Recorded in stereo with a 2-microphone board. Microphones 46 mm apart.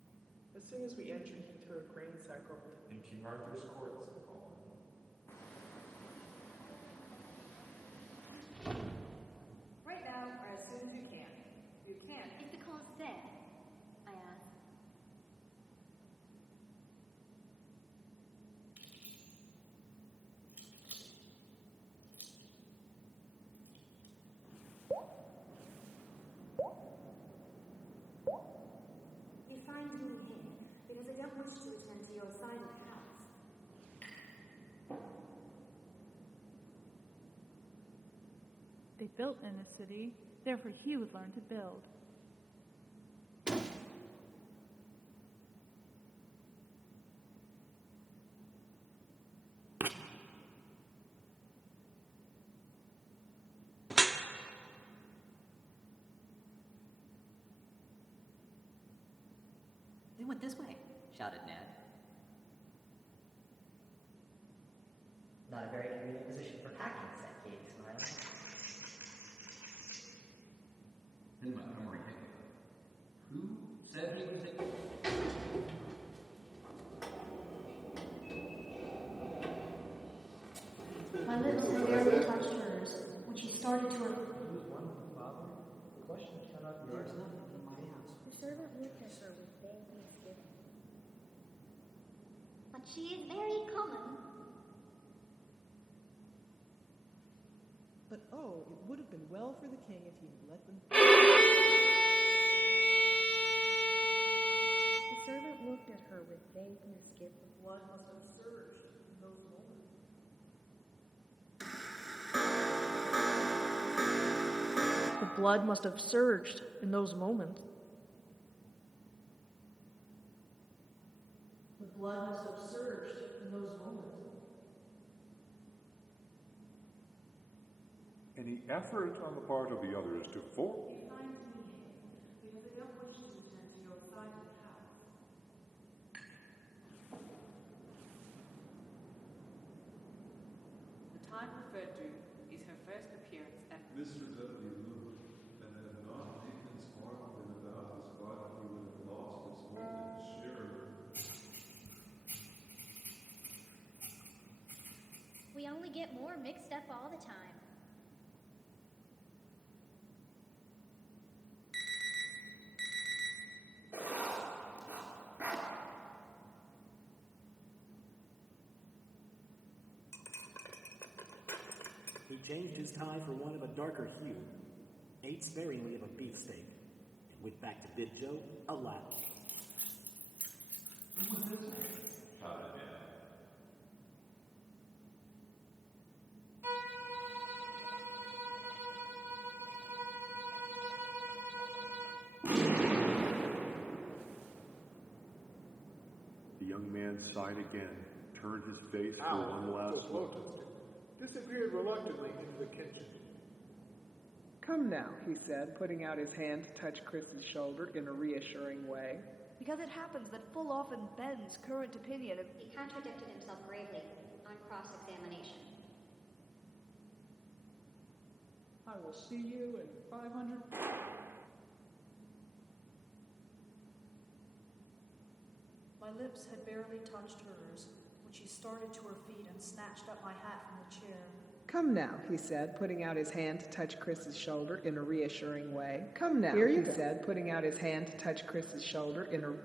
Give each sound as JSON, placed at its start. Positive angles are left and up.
{"t": 0.5, "sound": "a woman speaking", "side_deg": -30, "distance_m": 3.0}
{"t": 2.9, "sound": "a man speaking", "side_deg": -10, "distance_m": 6.0}
{"t": 5.3, "sound": "footsteps", "side_deg": 65, "distance_m": 4.0}
{"t": 8.5, "sound": "a whoosh", "side_deg": 20, "distance_m": 1.6}
{"t": 9.8, "sound": "a woman speaking", "side_deg": 60, "distance_m": 2.5}
{"t": 12.4, "sound": "a woman speaking", "side_deg": -25, "distance_m": 2.5}
{"t": 18.8, "sound": "keys jangling", "side_deg": -35, "distance_m": 2.0}
{"t": 24.9, "sound": "dripping", "side_deg": -35, "distance_m": 0.7}
{"t": 29.5, "sound": "a woman speaking", "side_deg": 75, "distance_m": 2.0}
{"t": 34.0, "sound": "tapping", "side_deg": 40, "distance_m": 7.0}
{"t": 39.0, "sound": "a woman speaking", "side_deg": -45, "distance_m": 0.6}
{"t": 43.5, "sound": "a door slam", "side_deg": -20, "distance_m": 1.1}
{"t": 49.8, "sound": "writing", "side_deg": -55, "distance_m": 1.0}
{"t": 53.9, "sound": "dripping", "side_deg": 0, "distance_m": 1.1}
{"t": 60.2, "sound": "a man speaking", "side_deg": 5, "distance_m": 1.3}
{"t": 65.5, "sound": "a man speaking", "side_deg": -5, "distance_m": 4.0}
{"t": 68.0, "sound": "scissors", "side_deg": -60, "distance_m": 4.5}
{"t": 71.4, "sound": "a man speaking", "side_deg": -45, "distance_m": 6.0}
{"t": 74.6, "sound": "a sliding door", "side_deg": 5, "distance_m": 2.0}
{"t": 81.3, "sound": "a woman speaking", "side_deg": 25, "distance_m": 4.5}
{"t": 84.3, "sound": "a man speaking", "side_deg": 30, "distance_m": 4.5}
{"t": 86.9, "sound": "a man speaking", "side_deg": 5, "distance_m": 5.5}
{"t": 88.3, "sound": "a woman speaking", "side_deg": -35, "distance_m": 1.5}
{"t": 92.7, "sound": "a woman speaking", "side_deg": -20, "distance_m": 2.0}
{"t": 98.1, "sound": "a woman speaking", "side_deg": -15, "distance_m": 0.7}
{"t": 100.9, "sound": "a violin", "side_deg": 30, "distance_m": 1.4}
{"t": 105.1, "sound": "a woman speaking", "side_deg": 30, "distance_m": 1.1}
{"t": 107.4, "sound": "a woman speaking", "side_deg": 75, "distance_m": 4.0}
{"t": 111.6, "sound": "a chime", "side_deg": -5, "distance_m": 2.5}
{"t": 115.2, "sound": "a woman speaking", "side_deg": 20, "distance_m": 0.6}
{"t": 121.8, "sound": "a woman speaking", "side_deg": -15, "distance_m": 5.5}
{"t": 128.4, "sound": "a man speaking", "side_deg": 60, "distance_m": 1.3}
{"t": 130.9, "sound": "a woman speaking", "side_deg": 40, "distance_m": 7.5}
{"t": 136.1, "sound": "tapping", "side_deg": -25, "distance_m": 4.5}
{"t": 141.1, "sound": "a woman speaking", "side_deg": 0, "distance_m": 1.8}
{"t": 143.9, "sound": "a man speaking", "side_deg": 0, "distance_m": 8.5}
{"t": 149.8, "sound": "a guitar", "side_deg": -60, "distance_m": 4.0}
{"t": 151.1, "sound": "writing", "side_deg": 45, "distance_m": 2.5}
{"t": 155.5, "sound": "a woman speaking", "side_deg": 10, "distance_m": 1.3}
{"t": 161.7, "sound": "an alarm", "side_deg": 15, "distance_m": 4.0}
{"t": 163.9, "sound": "writing", "side_deg": -40, "distance_m": 4.0}
{"t": 170.1, "sound": "cutlery clinking", "side_deg": 80, "distance_m": 1.3}
{"t": 172.3, "sound": "a man speaking", "side_deg": -75, "distance_m": 1.6}
{"t": 179.1, "sound": "keys jangling", "side_deg": -40, "distance_m": 1.8}
{"t": 181.2, "sound": "a man speaking", "side_deg": 45, "distance_m": 6.5}
{"t": 186.6, "sound": "a violin", "side_deg": -65, "distance_m": 3.0}
{"t": 192.4, "sound": "an explosion", "side_deg": -40, "distance_m": 5.5}
{"t": 196.6, "sound": "a man speaking", "side_deg": -55, "distance_m": 1.4}
{"t": 199.2, "sound": "a man speaking", "side_deg": -50, "distance_m": 2.5}
{"t": 204.6, "sound": "a woman speaking", "side_deg": -35, "distance_m": 1.0}
{"t": 209.6, "sound": "a woman speaking", "side_deg": 20, "distance_m": 1.1}
{"t": 212.6, "sound": "a woman speaking", "side_deg": 25, "distance_m": 3.0}
{"t": 218.9, "sound": "a woman speaking", "side_deg": -20, "distance_m": 1.2}
{"t": 220.7, "sound": "a gunshot", "side_deg": -55, "distance_m": 0.5}
{"t": 226.0, "sound": "a woman speaking", "side_deg": -5, "distance_m": 3.0}
{"t": 231.7, "sound": "a woman speaking", "side_deg": 15, "distance_m": 0.7}
{"t": 236.2, "sound": "a woman speaking", "side_deg": -20, "distance_m": 1.0}